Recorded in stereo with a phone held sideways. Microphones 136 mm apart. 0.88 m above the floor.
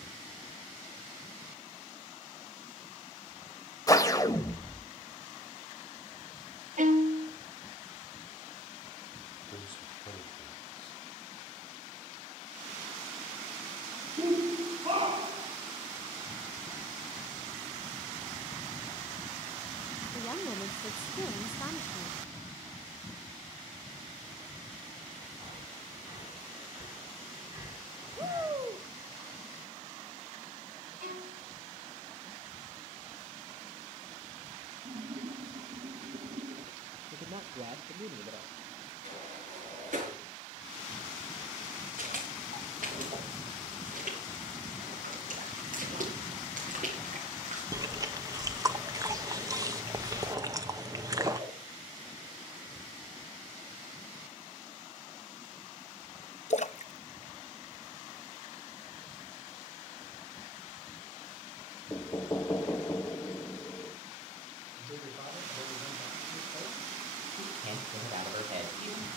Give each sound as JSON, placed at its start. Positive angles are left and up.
{"t": 3.9, "sound": "a whoosh", "side_deg": 25, "distance_m": 0.8}
{"t": 6.8, "sound": "a violin", "side_deg": -65, "distance_m": 1.2}
{"t": 9.5, "sound": "a man speaking", "side_deg": 40, "distance_m": 2.0}
{"t": 14.2, "sound": "a shout", "side_deg": -45, "distance_m": 1.9}
{"t": 20.1, "sound": "a woman speaking", "side_deg": 15, "distance_m": 0.7}
{"t": 25.4, "sound": "breathing", "side_deg": -20, "distance_m": 5.0}
{"t": 28.2, "sound": "a shout", "side_deg": -30, "distance_m": 1.1}
{"t": 31.0, "sound": "a violin", "side_deg": -85, "distance_m": 6.5}
{"t": 34.9, "sound": "a splash", "side_deg": -65, "distance_m": 0.6}
{"t": 37.1, "sound": "a man speaking", "side_deg": -45, "distance_m": 0.8}
{"t": 39.0, "sound": "a sliding door", "side_deg": -65, "distance_m": 7.5}
{"t": 42.0, "sound": "footsteps", "side_deg": -75, "distance_m": 6.5}
{"t": 47.7, "sound": "chewing", "side_deg": -25, "distance_m": 0.9}
{"t": 51.4, "sound": "a whoosh", "side_deg": -25, "distance_m": 9.0}
{"t": 56.5, "sound": "a splash", "side_deg": 55, "distance_m": 0.6}
{"t": 61.9, "sound": "knocking", "side_deg": 20, "distance_m": 0.8}
{"t": 64.8, "sound": "a man speaking", "side_deg": -15, "distance_m": 3.5}
{"t": 67.3, "sound": "a man speaking", "side_deg": -45, "distance_m": 4.0}